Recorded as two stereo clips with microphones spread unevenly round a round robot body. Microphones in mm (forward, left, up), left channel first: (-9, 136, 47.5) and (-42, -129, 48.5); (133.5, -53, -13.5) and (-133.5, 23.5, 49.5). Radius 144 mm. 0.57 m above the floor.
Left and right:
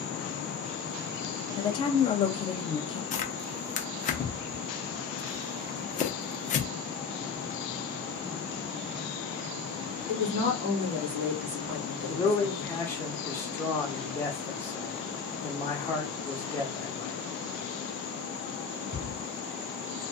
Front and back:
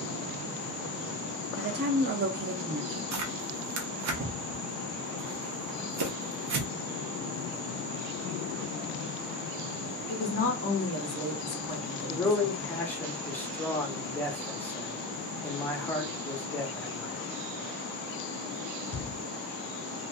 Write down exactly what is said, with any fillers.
By the time you are located in your camp, it was not only of his late disappointment. The ruling passion is strong in death, they say, and my heart was dead that night.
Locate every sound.
1.6 s a woman speaking: 130° left, 0.6 m
3.1 s tearing paper: 140° left, 0.8 m
10.1 s a woman speaking: 55° right, 2.0 m
12.1 s a man speaking: 15° left, 1.0 m
18.9 s a thud: 60° right, 1.7 m